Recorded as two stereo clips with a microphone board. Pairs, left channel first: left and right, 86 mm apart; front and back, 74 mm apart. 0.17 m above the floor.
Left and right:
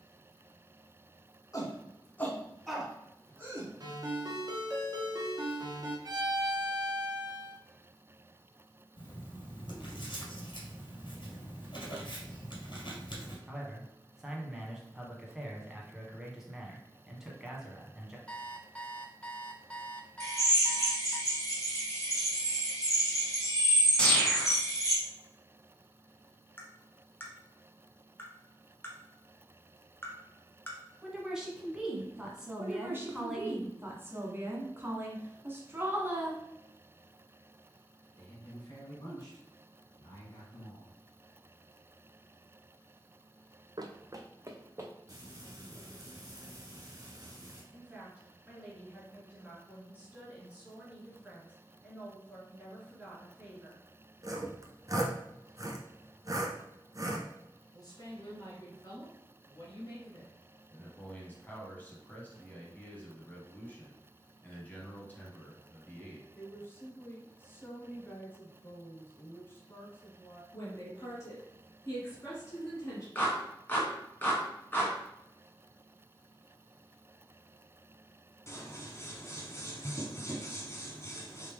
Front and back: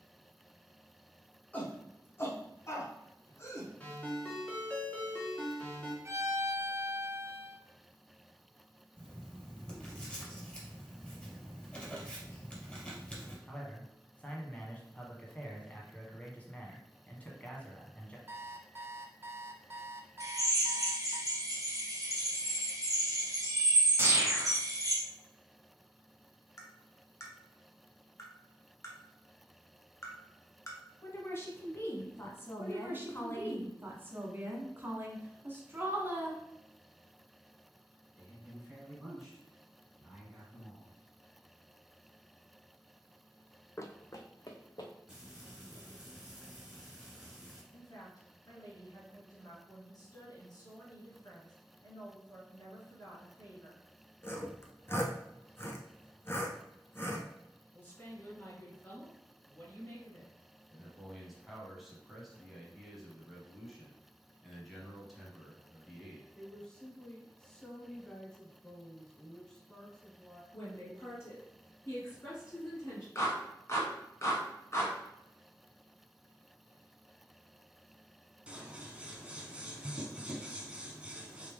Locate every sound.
1.5 s a shout: 60° left, 1.5 m; by 3.7 s 40° right, 1.6 m
3.8 s a ringtone: 70° right, 1.5 m
6.0 s a violin: 130° right, 0.6 m
9.0 s writing: 75° left, 2.5 m
13.5 s a man speaking: 15° right, 1.1 m
18.3 s an alarm clock: 155° left, 0.6 m
20.2 s a drill: 145° left, 1.5 m
24.0 s a whoosh: 160° left, 1.2 m
26.6 s tapping: 35° left, 1.2 m
31.0 s a woman speaking: 10° right, 1.2 m
32.6 s a woman speaking: 135° right, 1.3 m
38.2 s a man speaking: 95° left, 2.5 m
43.8 s running footsteps: 50° right, 0.5 m; by 44.9 s 30° right, 1.1 m
45.1 s frying: 100° right, 2 m
47.7 s a woman speaking: 20° right, 2 m
54.2 s sawing: 50° right, 0.8 m
57.7 s a woman speaking: 60° left, 2.5 m
60.7 s a man speaking: 90° left, 1.3 m
66.3 s a woman speaking: 70° left, 1.1 m
70.5 s a woman speaking: 50° left, 1.6 m
73.2 s a clap: 30° left, 1.5 m
78.5 s scissors: 115° left, 0.8 m